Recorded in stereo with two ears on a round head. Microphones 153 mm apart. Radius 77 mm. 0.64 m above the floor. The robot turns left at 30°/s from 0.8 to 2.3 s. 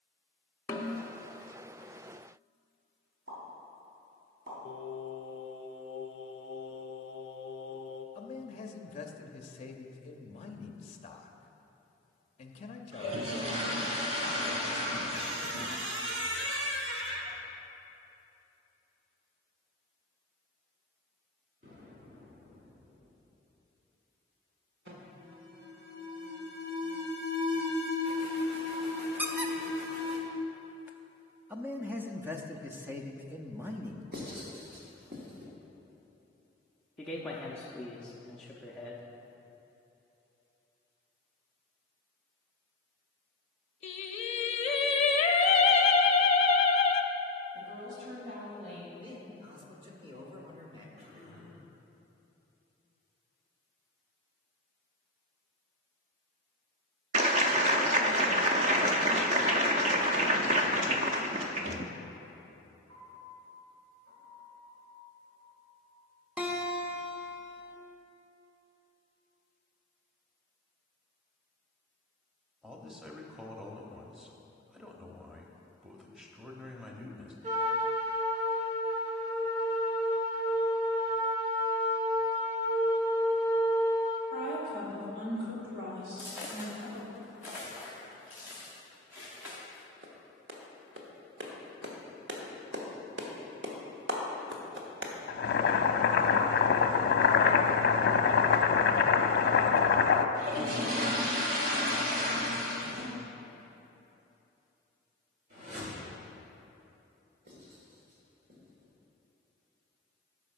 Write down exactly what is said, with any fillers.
A man has invested his savings in mining stock. And can I tell you something? A man has invested his savings in mining. He gave my hand a squeeze and shook her head. The girls turned down the lane. Then Ozma took me over on her back. All this I recalled all at once. I don't know why, but with extraordinary minuteness. Fry a cup of uncooked rice.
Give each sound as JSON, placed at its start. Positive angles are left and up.
{"t": 0.7, "sound": "a snare drum", "side_deg": 15, "distance_m": 1.0}
{"t": 3.3, "sound": "a pop", "side_deg": -65, "distance_m": 3.0}
{"t": 4.7, "sound": "singing", "side_deg": 70, "distance_m": 0.8}
{"t": 8.2, "sound": "a man speaking", "side_deg": 35, "distance_m": 0.7}
{"t": 12.9, "sound": "a toilet flushing", "side_deg": -35, "distance_m": 1.4}
{"t": 15.1, "sound": "a squeak", "side_deg": -70, "distance_m": 1.0}
{"t": 21.6, "sound": "an explosion", "side_deg": -65, "distance_m": 3.0}
{"t": 24.9, "sound": "an alarm", "side_deg": -65, "distance_m": 1.3}
{"t": 29.2, "sound": "a squeak", "side_deg": -10, "distance_m": 0.5}
{"t": 31.5, "sound": "a man speaking", "side_deg": -10, "distance_m": 0.5}
{"t": 34.1, "sound": "writing", "side_deg": -60, "distance_m": 1.6}
{"t": 37.0, "sound": "a man speaking", "side_deg": 5, "distance_m": 0.7}
{"t": 43.8, "sound": "singing", "side_deg": 40, "distance_m": 0.6}
{"t": 47.5, "sound": "a woman speaking", "side_deg": -40, "distance_m": 3.0}
{"t": 49.0, "sound": "a man speaking", "side_deg": -30, "distance_m": 1.3}
{"t": 51.0, "sound": "throat clearing", "side_deg": -45, "distance_m": 2.5}
{"t": 57.1, "sound": "a clap", "side_deg": -40, "distance_m": 0.6}
{"t": 62.9, "sound": "a piano", "side_deg": -70, "distance_m": 3.5}
{"t": 66.4, "sound": "a guitar", "side_deg": -5, "distance_m": 0.8}
{"t": 72.6, "sound": "a man speaking", "side_deg": -5, "distance_m": 0.9}
{"t": 77.4, "sound": "a trumpet", "side_deg": -50, "distance_m": 1.4}
{"t": 84.3, "sound": "a woman speaking", "side_deg": -60, "distance_m": 2.5}
{"t": 86.2, "sound": "footsteps", "side_deg": -15, "distance_m": 2.5}
{"t": 90.0, "sound": "a clap", "side_deg": -70, "distance_m": 1.2}
{"t": 95.3, "sound": "boiling", "side_deg": 60, "distance_m": 0.6}
{"t": 100.3, "sound": "a toilet flushing", "side_deg": -55, "distance_m": 1.3}
{"t": 105.5, "sound": "a whoosh", "side_deg": -45, "distance_m": 3.0}
{"t": 107.5, "sound": "writing", "side_deg": -55, "distance_m": 2.0}